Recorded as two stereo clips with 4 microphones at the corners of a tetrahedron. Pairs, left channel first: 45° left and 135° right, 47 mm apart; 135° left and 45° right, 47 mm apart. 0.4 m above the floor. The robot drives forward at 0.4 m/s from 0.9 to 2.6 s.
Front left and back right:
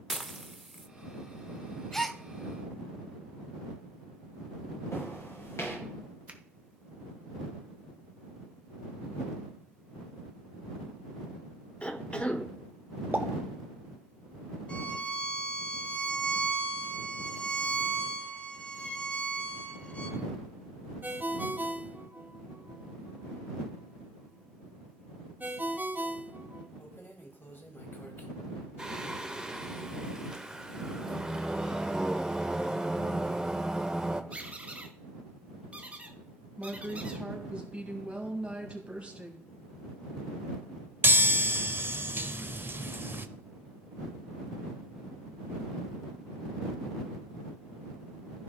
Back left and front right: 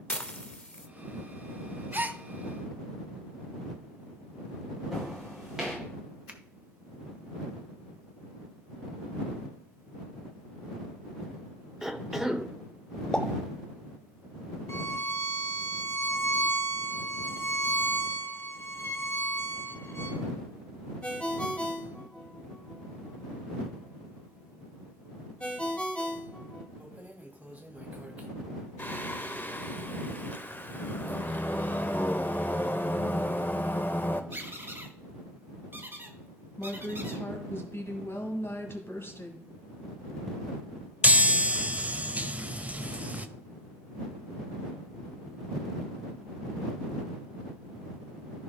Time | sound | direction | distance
0.1 | dishes clattering | 145° left | 0.5 m
1.9 | a gasp | 35° right | 0.7 m
4.9 | footsteps | 35° left | 6 m
6.3 | a finger snap | 90° right | 1.2 m
11.8 | a cough | 25° left | 0.9 m
13.1 | a pop | 155° right | 0.9 m
14.7 | a violin | 110° left | 1.4 m
21.0 | a ringtone | 170° right | 1.2 m
26.8 | keys jangling | 10° left | 1.3 m
28.8 | singing | 155° left | 0.8 m
34.3 | a squeak | 80° right | 1.3 m
36.6 | a woman speaking | 160° left | 2 m
41.0 | a chime | 100° right | 0.5 m